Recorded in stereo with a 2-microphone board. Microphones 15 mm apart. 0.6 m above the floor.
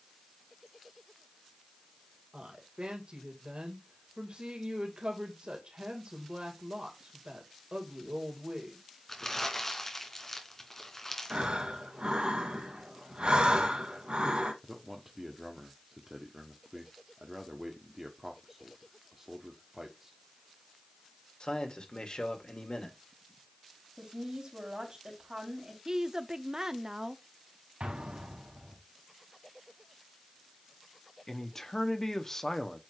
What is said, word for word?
I fancied it then, from seeing you had covered such handsome black locks with that ugly old wig. I don't want to be a drummer, said Teddy earnestly. I'd rather wait and be a proper soldier, a soldier with pipes. Scientist may show up any minute. His knees were lodged upon it. He's a big man now. An eternity of silence.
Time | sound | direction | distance
2.3 | a woman speaking | 70° right (ahead or behind) | 2.5 m
9.1 | crumpling | 15° left (ahead or behind) | 1.8 m
11.3 | breathing | 85° right | 1.9 m
14.6 | a man speaking | 20° right (ahead or behind) | 1.2 m
21.4 | a man speaking | 60° left (ahead or behind) | 2.5 m
24.0 | a woman speaking | 50° right (ahead or behind) | 4 m
25.9 | a woman speaking | 35° right (ahead or behind) | 0.7 m
27.8 | an explosion | 85° right | 3 m
31.3 | a man speaking | 25° left (ahead or behind) | 0.9 m